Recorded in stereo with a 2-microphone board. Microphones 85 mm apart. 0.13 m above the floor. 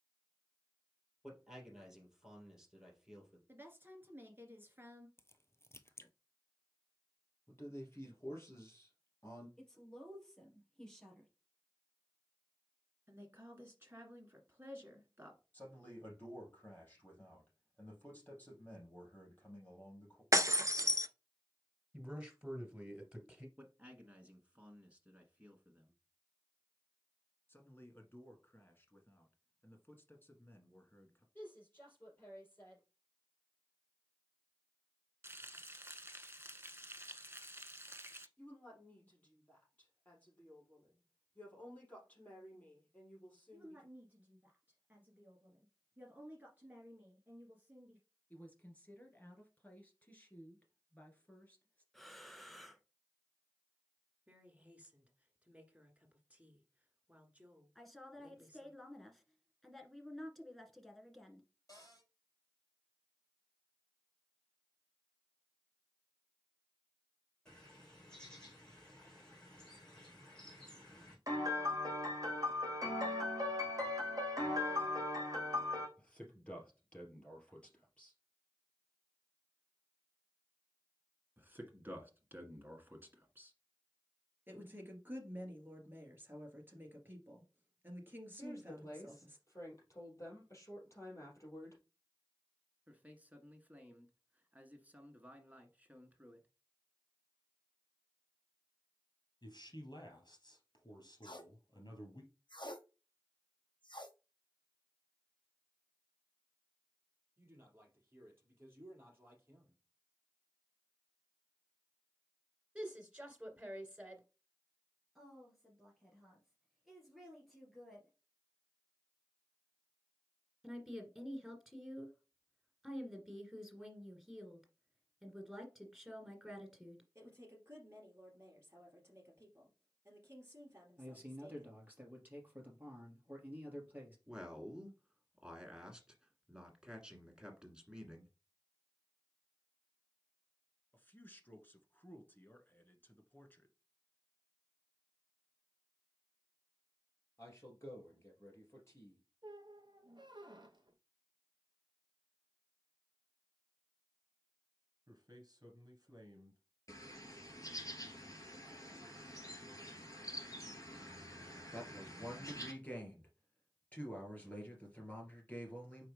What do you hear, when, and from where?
1.2 s a man speaking: 5° right (ahead or behind), 3.5 m
3.5 s a woman speaking: 25° right (ahead or behind), 1.8 m
5.2 s a crack: 35° left (ahead or behind), 0.6 m
7.5 s a man speaking: 30° left (ahead or behind), 3 m
9.6 s a woman speaking: 10° left (ahead or behind), 2.5 m
13.1 s a woman speaking: 30° right (ahead or behind), 1.6 m
15.5 s a man speaking: 20° left (ahead or behind), 4.5 m
20.3 s breaking glass: 45° right (ahead or behind), 0.5 m
21.9 s a man speaking: 15° right (ahead or behind), 1.9 m
23.6 s a man speaking: 20° right (ahead or behind), 1.1 m
27.5 s a man speaking: 25° left (ahead or behind), 1.4 m
31.4 s a woman speaking: 25° left (ahead or behind), 4 m
35.2 s frying: 30° right (ahead or behind), 0.6 m
38.4 s a woman speaking: 20° left (ahead or behind), 4.5 m
43.5 s a woman speaking: 20° right (ahead or behind), 1.9 m
48.3 s a woman speaking: 20° left (ahead or behind), 2 m
51.9 s breathing: centre (ahead or behind), 0.7 m
54.3 s a woman speaking: 20° right (ahead or behind), 1.5 m
57.8 s a woman speaking: centre (ahead or behind), 1.6 m
61.7 s a cupboard door: 45° left (ahead or behind), 4 m
67.5 s a bird: 10° left (ahead or behind), 4 m
71.3 s a piano: 45° right (ahead or behind), 3 m
76.0 s a man speaking: 15° left (ahead or behind), 2.5 m
81.4 s a man speaking: 25° right (ahead or behind), 1.5 m
84.5 s a woman speaking: 25° right (ahead or behind), 2 m
88.4 s a woman speaking: 40° left (ahead or behind), 3.5 m
92.9 s a man speaking: 20° right (ahead or behind), 1.3 m
99.4 s a man speaking: 60° left (ahead or behind), 2.5 m
101.2 s tape being pulled: 80° left, 0.9 m
107.4 s a man speaking: 25° right (ahead or behind), 3 m
112.8 s a woman speaking: 10° right (ahead or behind), 1.8 m
115.2 s a woman speaking: centre (ahead or behind), 2.5 m
120.6 s a woman speaking: 5° right (ahead or behind), 2.0 m
127.2 s a woman speaking: 35° right (ahead or behind), 3 m
131.0 s a man speaking: 20° right (ahead or behind), 3 m
134.3 s a man speaking: 10° right (ahead or behind), 1.6 m
140.9 s a man speaking: 25° left (ahead or behind), 1.2 m
147.4 s a man speaking: 35° left (ahead or behind), 3 m
149.4 s a squeak: 70° right (ahead or behind), 0.6 m
155.1 s a man speaking: 45° right (ahead or behind), 2 m
156.9 s a bird: 45° left (ahead or behind), 1.8 m
161.7 s a man speaking: 20° left (ahead or behind), 3 m